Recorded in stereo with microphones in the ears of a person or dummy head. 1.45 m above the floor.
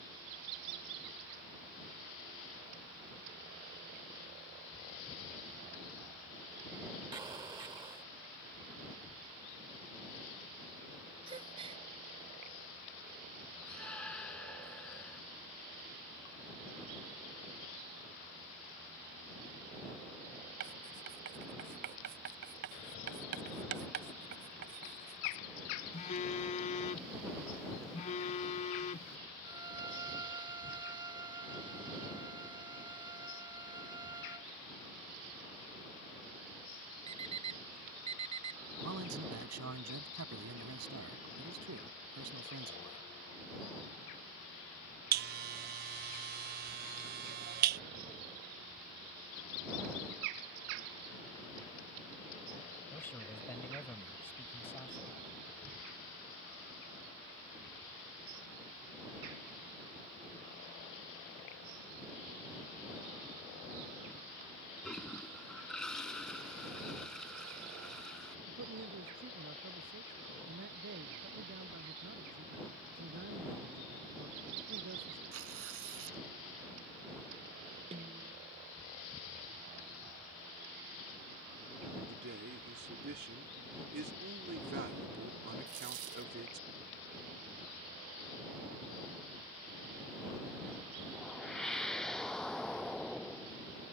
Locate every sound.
7.1 s an explosion: 25° right (ahead or behind)
11.3 s a gasp: 30° right (ahead or behind)
13.7 s a shout: 5° left (ahead or behind)
20.6 s writing: 50° right (ahead or behind)
25.9 s a phone buzzing: 40° left (ahead or behind)
29.4 s a violin: 20° right (ahead or behind)
37.1 s an alarm clock: 35° right (ahead or behind)
38.8 s a man speaking: 85° right
45.1 s a buzzer: 55° right (ahead or behind)
52.9 s a man speaking: 10° left (ahead or behind)
64.8 s a toilet flushing: 5° left (ahead or behind)
68.5 s a man speaking: 55° right (ahead or behind)
75.3 s tearing paper: 80° right
77.9 s a snare drum: 35° right (ahead or behind)
82.1 s a man speaking: 50° right (ahead or behind)
85.7 s a dropped coin: 70° right (ahead or behind)
91.1 s a whoosh: 5° left (ahead or behind)